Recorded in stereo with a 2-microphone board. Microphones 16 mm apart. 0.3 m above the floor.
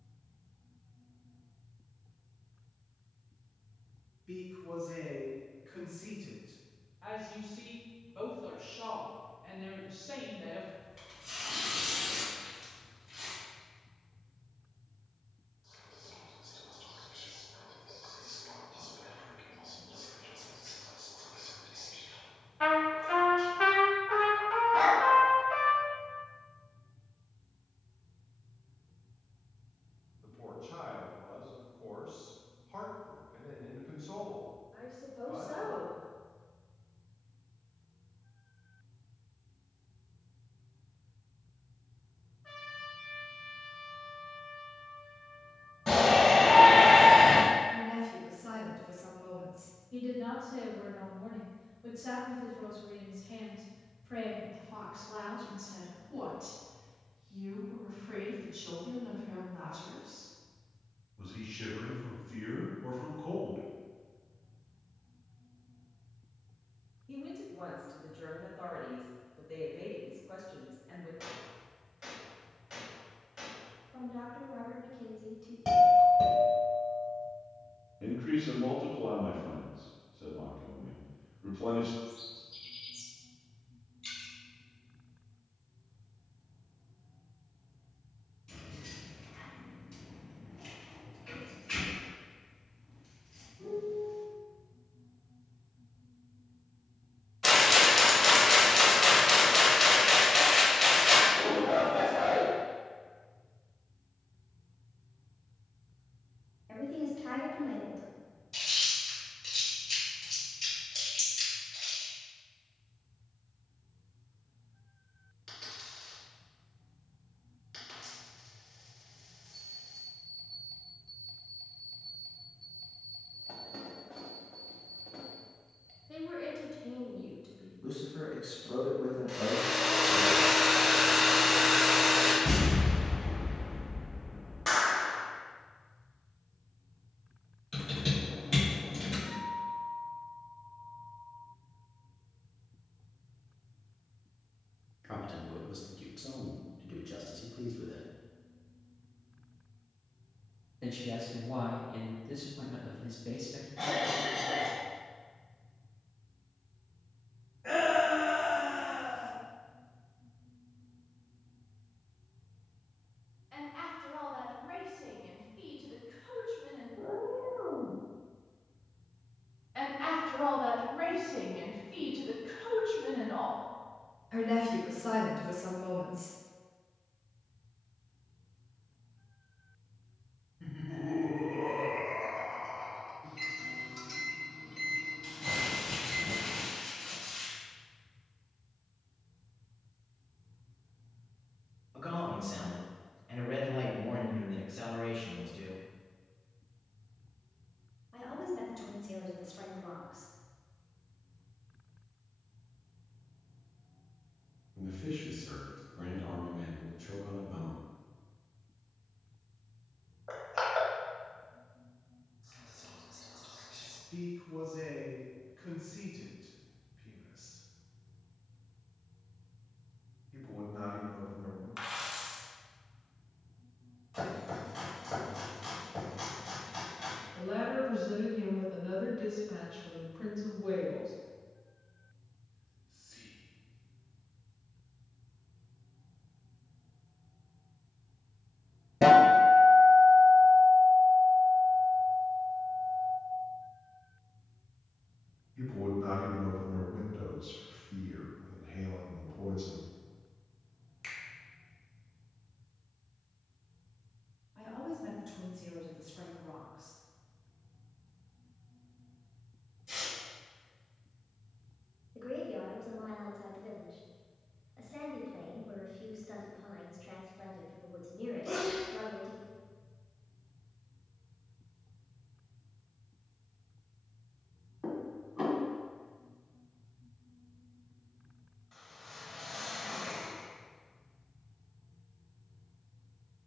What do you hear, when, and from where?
4.3 s a man speaking: 20° right (ahead or behind), 1.8 m; by 6.6 s 35° left (ahead or behind), 1.8 m
7.0 s a woman speaking: centre (ahead or behind), 1.1 m
10.8 s tearing paper: 20° right (ahead or behind), 1.1 m
15.6 s whispering: 10° right (ahead or behind), 1.4 m
22.6 s a trumpet: 50° left (ahead or behind), 0.5 m
24.7 s a dog barking: 10° right (ahead or behind), 0.7 m
30.2 s a man speaking: 30° right (ahead or behind), 1.4 m
34.7 s a woman speaking: 45° left (ahead or behind), 1.8 m
42.4 s a trumpet: 45° left (ahead or behind), 1.5 m
45.9 s a shout: 30° left (ahead or behind), 1.6 m
47.7 s a woman speaking: 15° right (ahead or behind), 0.9 m
49.9 s a woman speaking: 20° right (ahead or behind), 1.4 m
54.4 s a woman speaking: 45° right (ahead or behind), 1.3 m
61.2 s a man speaking: 10° right (ahead or behind), 1.1 m
67.1 s a woman speaking: 10° left (ahead or behind), 1.2 m
71.2 s a gunshot: 40° right (ahead or behind), 0.8 m
73.9 s a woman speaking: 20° right (ahead or behind), 1.2 m
75.7 s a doorbell: 25° right (ahead or behind), 1.6 m
78.0 s a man speaking: centre (ahead or behind), 1.2 m
82.0 s a bird: 40° right (ahead or behind), 1.7 m
84.0 s dripping: 65° left (ahead or behind), 1.4 m
88.5 s keys jangling: 50° left (ahead or behind), 2.0 m
93.6 s a piano: 40° left (ahead or behind), 1.8 m
97.4 s a rattle: 15° left (ahead or behind), 0.6 m
101.3 s a shout: 45° left (ahead or behind), 1.5 m
106.7 s a woman speaking: centre (ahead or behind), 0.9 m
108.5 s chewing: 20° left (ahead or behind), 1.6 m
115.5 s a dropped coin: 30° left (ahead or behind), 1.9 m
119.5 s an alarm clock: 20° left (ahead or behind), 0.6 m
126.1 s a woman speaking: 30° right (ahead or behind), 1.0 m
127.8 s a man speaking: 15° left (ahead or behind), 1.1 m
129.3 s a hair dryer: 20° right (ahead or behind), 1.1 m
132.4 s an explosion: 5° right (ahead or behind), 1.4 m
134.7 s a clap: 15° left (ahead or behind), 0.6 m
137.7 s typing on a keyboard: 15° left (ahead or behind), 1.5 m
139.2 s a guitar: 35° left (ahead or behind), 1.5 m
145.0 s a man speaking: 20° left (ahead or behind), 0.9 m
150.8 s a man speaking: 25° right (ahead or behind), 1.1 m
153.8 s a cough: 10° left (ahead or behind), 1.1 m
157.6 s a shout: 45° left (ahead or behind), 1.6 m
163.5 s a woman speaking: 20° left (ahead or behind), 0.9 m
167.0 s a cat meowing: 25° right (ahead or behind), 0.9 m
169.8 s a woman speaking: 35° left (ahead or behind), 1.2 m
174.3 s a woman speaking: 20° left (ahead or behind), 0.9 m
180.6 s laughter: 25° left (ahead or behind), 1.1 m
183.2 s a microwave: centre (ahead or behind), 0.7 m
185.2 s crumpling: 65° left (ahead or behind), 1.0 m
191.9 s a man speaking: 15° right (ahead or behind), 1.4 m
198.1 s a woman speaking: 15° left (ahead or behind), 0.9 m
204.8 s a man speaking: 25° right (ahead or behind), 1.3 m
210.3 s crushing: 30° right (ahead or behind), 0.9 m
212.4 s whispering: 5° left (ahead or behind), 1.3 m
214.1 s a man speaking: 15° left (ahead or behind), 1.0 m
220.3 s a man speaking: 20° left (ahead or behind), 0.9 m
221.8 s a dropped coin: 35° right (ahead or behind), 1.0 m
224.1 s chopping: 10° left (ahead or behind), 1.3 m
227.3 s a woman speaking: 25° right (ahead or behind), 1.2 m
232.5 s whispering: 20° left (ahead or behind), 0.9 m
239.0 s a guitar: 25° right (ahead or behind), 1.0 m
245.6 s a man speaking: 15° right (ahead or behind), 1.7 m
251.0 s a finger snap: 25° left (ahead or behind), 0.9 m
254.6 s a woman speaking: 40° right (ahead or behind), 1.9 m
259.9 s tearing paper: 25° right (ahead or behind), 1.8 m
262.1 s a woman speaking: 10° right (ahead or behind), 0.9 m
268.4 s a sneeze: 20° left (ahead or behind), 1.0 m
274.8 s dishes clattering: 60° right (ahead or behind), 1.3 m
278.7 s a whoosh: 20° left (ahead or behind), 0.8 m